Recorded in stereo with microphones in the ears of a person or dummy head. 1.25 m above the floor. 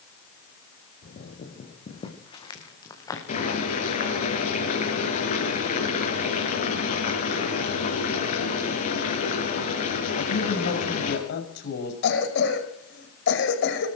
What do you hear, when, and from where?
1.0 s footsteps: 40° left (ahead or behind), 3.5 m; by 3.2 s 15° left (ahead or behind), 4 m
3.3 s boiling: 45° left (ahead or behind), 6.5 m
10.2 s a woman speaking: 60° left (ahead or behind), 6 m
12.0 s a cough: 65° left (ahead or behind), 5 m